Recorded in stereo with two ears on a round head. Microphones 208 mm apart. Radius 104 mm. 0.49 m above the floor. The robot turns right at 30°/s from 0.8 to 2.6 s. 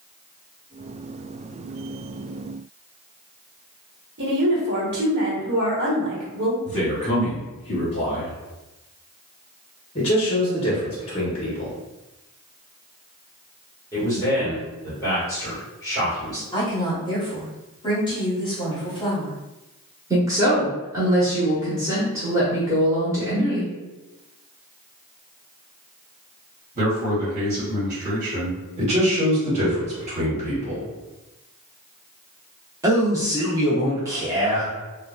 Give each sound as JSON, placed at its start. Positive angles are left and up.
{"t": 4.2, "sound": "a woman speaking", "side_deg": -50, "distance_m": 1.1}
{"t": 6.7, "sound": "a man speaking", "side_deg": 25, "distance_m": 1.4}
{"t": 9.9, "sound": "a man speaking", "side_deg": 25, "distance_m": 0.8}
{"t": 13.9, "sound": "a man speaking", "side_deg": 15, "distance_m": 1.5}
{"t": 16.5, "sound": "a woman speaking", "side_deg": 20, "distance_m": 1.1}
{"t": 20.1, "sound": "a woman speaking", "side_deg": -15, "distance_m": 0.9}
{"t": 26.8, "sound": "a man speaking", "side_deg": -35, "distance_m": 1.6}
{"t": 28.8, "sound": "a man speaking", "side_deg": -30, "distance_m": 1.8}
{"t": 32.8, "sound": "a man speaking", "side_deg": -15, "distance_m": 0.6}